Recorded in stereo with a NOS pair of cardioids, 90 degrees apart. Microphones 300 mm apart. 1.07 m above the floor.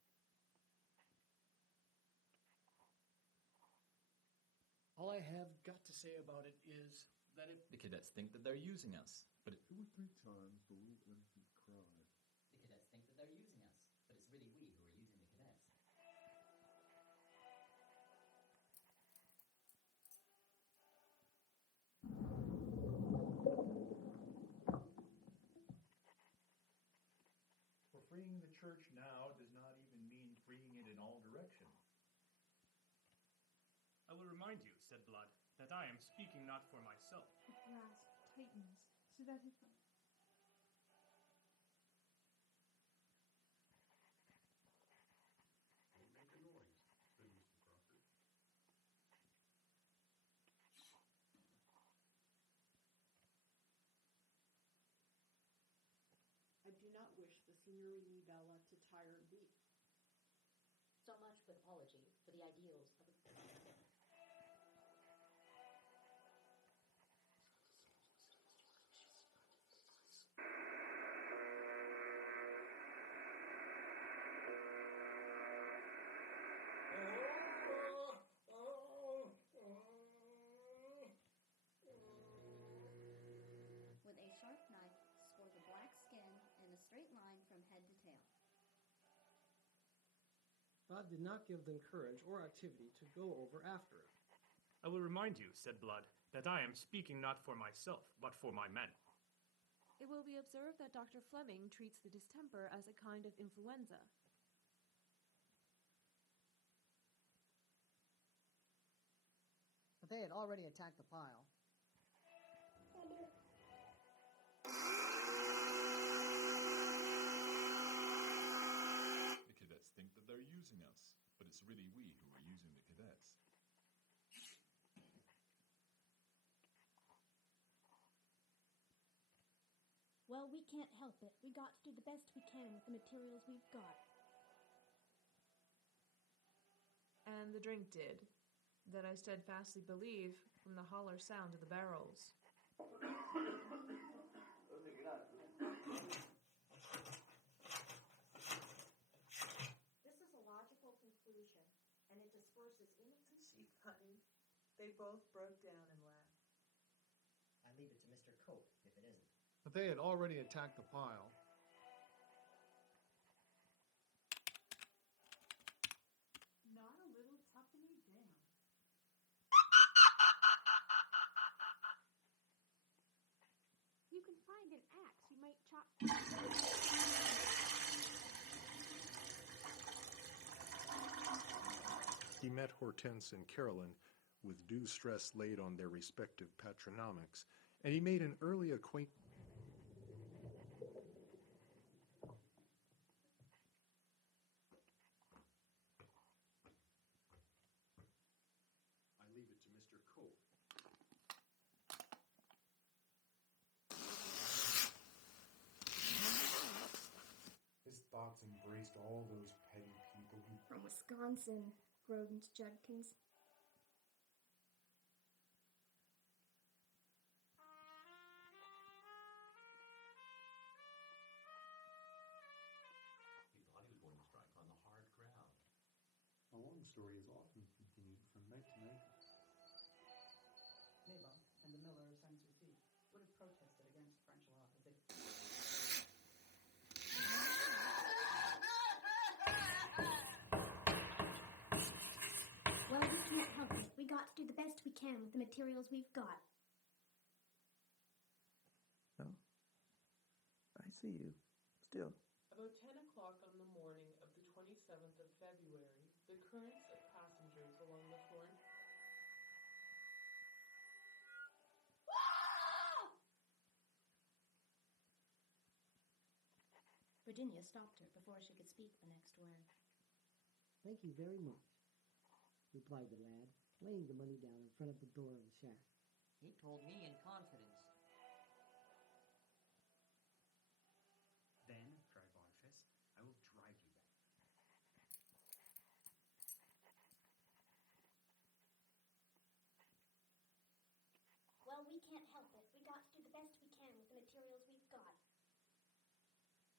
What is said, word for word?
All I have got to say about it is that if the cadets think that they're using us, but it... Two or three times the little infant cried. The cadets think that they're using us, but it's really we who are using the cadets. For freeing the church now does not even mean freeing it in all directions. I will remind you, said Blood, that I am speaking not for myself. The grasp tightens, so that if... Don't make a noise, said Mister Crocker. I do not wish the Signorini Bella to tire and beat. So much with apology for the ideals of a... With a sharp knife, score the black skin in a straight line from head to tail. God did not give them courage or activity to go over after it. I will remind you, said Blood, that I am speaking not for myself, but for my men. It will be observed that Doctor Fleming treats the distemper as a kind of influenza. But they had already attacked the pile. The cadets think that they're using us, but it's really we who are using the cadets. Well, we can't help it. We got to do the best we can with the materials we've got. And the drink did. That I steadfastly believe from the holler sound of the barrels. This is a logical conclusion, and it disperses innocent. See, honey, they both broke down and laughed. I leave it to Mister Cope, if it isn't. But they had already attacked the pile. Not a little tuppeny down. You can find an axe. You might chop... He met Hortense and Carolyn with due stress laid on their respective patronymics, and he made an early acquaintance. I leave it to Mister Cope. His thoughts embraced all those petty people who... From Wisconsin, Rodent Judkins. He thought he was going to strike on the hard ground. A long story is often continued from night to night. Naboth and the miller of Saint-Sulpice would have protested against French law if they... Well, we can't help it. We got to do the best we can with the materials we've got. No. I see you. Still. About ten o'clock on the morning of the twenty-seventh of February, the currents of passengers along the Florence... Virginia stopped her before she could speak the next word. Thank you very much, replied the lad, laying the money down in front of the door of the shack. He told me in confidence. Then, cried Boniface, I will drive you back. Well, we can't help it. We got to do the best we can with the materials we've got.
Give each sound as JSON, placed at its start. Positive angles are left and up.
{"t": 5.0, "sound": "a man speaking", "azimuth_deg": -25, "distance_m": 0.6}
{"t": 7.7, "sound": "a man speaking", "azimuth_deg": -55, "distance_m": 1.1}
{"t": 9.7, "sound": "a man speaking", "azimuth_deg": 40, "distance_m": 1.1}
{"t": 12.5, "sound": "a man speaking", "azimuth_deg": 35, "distance_m": 5.5}
{"t": 18.7, "sound": "keys jangling", "azimuth_deg": 50, "distance_m": 1.7}
{"t": 22.0, "sound": "a splash", "azimuth_deg": 55, "distance_m": 1.2}
{"t": 27.9, "sound": "a man speaking", "azimuth_deg": 30, "distance_m": 5.0}
{"t": 34.1, "sound": "a man speaking", "azimuth_deg": -50, "distance_m": 1.6}
{"t": 37.5, "sound": "a woman speaking", "azimuth_deg": 70, "distance_m": 1.0}
{"t": 39.6, "sound": "a snare drum", "azimuth_deg": 45, "distance_m": 3.5}
{"t": 45.9, "sound": "a man speaking", "azimuth_deg": 55, "distance_m": 5.5}
{"t": 50.7, "sound": "a squeak", "azimuth_deg": 35, "distance_m": 5.5}
{"t": 56.6, "sound": "a woman speaking", "azimuth_deg": -25, "distance_m": 2.0}
{"t": 61.0, "sound": "a woman speaking", "azimuth_deg": 15, "distance_m": 4.0}
{"t": 63.2, "sound": "an explosion", "azimuth_deg": 25, "distance_m": 3.0}
{"t": 67.4, "sound": "whispering", "azimuth_deg": 45, "distance_m": 5.0}
{"t": 70.4, "sound": "a buzzer", "azimuth_deg": -35, "distance_m": 2.5}
{"t": 76.9, "sound": "crying", "azimuth_deg": 20, "distance_m": 6.0}
{"t": 81.9, "sound": "a microwave", "azimuth_deg": -30, "distance_m": 2.5}
{"t": 84.0, "sound": "a woman speaking", "azimuth_deg": 30, "distance_m": 2.0}
{"t": 90.9, "sound": "a man speaking", "azimuth_deg": -40, "distance_m": 0.8}
{"t": 94.8, "sound": "a man speaking", "azimuth_deg": -55, "distance_m": 0.9}
{"t": 100.0, "sound": "a woman speaking", "azimuth_deg": -50, "distance_m": 0.6}
{"t": 110.0, "sound": "a man speaking", "azimuth_deg": 15, "distance_m": 0.8}
{"t": 112.8, "sound": "a child speaking", "azimuth_deg": -25, "distance_m": 2.5}
{"t": 114.6, "sound": "a blender", "azimuth_deg": -10, "distance_m": 1.6}
{"t": 119.5, "sound": "a man speaking", "azimuth_deg": -60, "distance_m": 1.0}
{"t": 124.3, "sound": "a squeak", "azimuth_deg": 30, "distance_m": 5.0}
{"t": 130.3, "sound": "a woman speaking", "azimuth_deg": 15, "distance_m": 0.7}
{"t": 137.3, "sound": "a woman speaking", "azimuth_deg": -60, "distance_m": 0.9}
{"t": 142.8, "sound": "a cough", "azimuth_deg": -5, "distance_m": 2.5}
{"t": 145.8, "sound": "scissors", "azimuth_deg": 25, "distance_m": 4.0}
{"t": 150.0, "sound": "a woman speaking", "azimuth_deg": 30, "distance_m": 4.0}
{"t": 153.3, "sound": "a woman speaking", "azimuth_deg": 10, "distance_m": 5.0}
{"t": 157.6, "sound": "a man speaking", "azimuth_deg": 25, "distance_m": 5.0}
{"t": 159.7, "sound": "a man speaking", "azimuth_deg": -60, "distance_m": 0.8}
{"t": 164.3, "sound": "typing on a keyboard", "azimuth_deg": 65, "distance_m": 0.5}
{"t": 166.6, "sound": "a woman speaking", "azimuth_deg": 65, "distance_m": 2.0}
{"t": 169.5, "sound": "a scream", "azimuth_deg": 25, "distance_m": 1.0}
{"t": 174.1, "sound": "a woman speaking", "azimuth_deg": -65, "distance_m": 0.6}
{"t": 176.0, "sound": "a toilet flushing", "azimuth_deg": -50, "distance_m": 2.5}
{"t": 182.4, "sound": "a man speaking", "azimuth_deg": 60, "distance_m": 0.5}
{"t": 189.2, "sound": "a splash", "azimuth_deg": 5, "distance_m": 2.0}
{"t": 194.7, "sound": "footsteps", "azimuth_deg": 60, "distance_m": 4.5}
{"t": 199.2, "sound": "a man speaking", "azimuth_deg": 70, "distance_m": 2.0}
{"t": 200.7, "sound": "crushing", "azimuth_deg": -60, "distance_m": 0.5}
{"t": 203.9, "sound": "a zipper", "azimuth_deg": 60, "distance_m": 0.6}
{"t": 207.8, "sound": "a man speaking", "azimuth_deg": -30, "distance_m": 2.5}
{"t": 210.7, "sound": "a woman speaking", "azimuth_deg": -70, "distance_m": 1.7}
{"t": 217.6, "sound": "a trumpet", "azimuth_deg": 65, "distance_m": 3.0}
{"t": 223.5, "sound": "a man speaking", "azimuth_deg": 45, "distance_m": 5.0}
{"t": 226.5, "sound": "a man speaking", "azimuth_deg": 25, "distance_m": 3.0}
{"t": 229.2, "sound": "a squeak", "azimuth_deg": -10, "distance_m": 2.0}
{"t": 231.1, "sound": "a man speaking", "azimuth_deg": 5, "distance_m": 4.0}
{"t": 235.1, "sound": "a zipper", "azimuth_deg": -35, "distance_m": 0.8}
{"t": 237.1, "sound": "crying", "azimuth_deg": 60, "distance_m": 3.5}
{"t": 239.5, "sound": "writing", "azimuth_deg": -5, "distance_m": 3.5}
{"t": 242.9, "sound": "a woman speaking", "azimuth_deg": 60, "distance_m": 2.0}
{"t": 249.2, "sound": "a man speaking", "azimuth_deg": 10, "distance_m": 0.7}
{"t": 252.5, "sound": "a woman speaking", "azimuth_deg": 20, "distance_m": 4.5}
{"t": 258.6, "sound": "a flute", "azimuth_deg": -5, "distance_m": 0.6}
{"t": 262.1, "sound": "a scream", "azimuth_deg": 25, "distance_m": 2.0}
{"t": 267.3, "sound": "a woman speaking", "azimuth_deg": 40, "distance_m": 1.8}
{"t": 270.8, "sound": "a man speaking", "azimuth_deg": -45, "distance_m": 0.7}
{"t": 276.4, "sound": "a man speaking", "azimuth_deg": -60, "distance_m": 1.7}
{"t": 281.6, "sound": "a man speaking", "azimuth_deg": 55, "distance_m": 2.0}
{"t": 285.1, "sound": "keys jangling", "azimuth_deg": 30, "distance_m": 1.0}
{"t": 291.6, "sound": "a woman speaking", "azimuth_deg": 15, "distance_m": 6.0}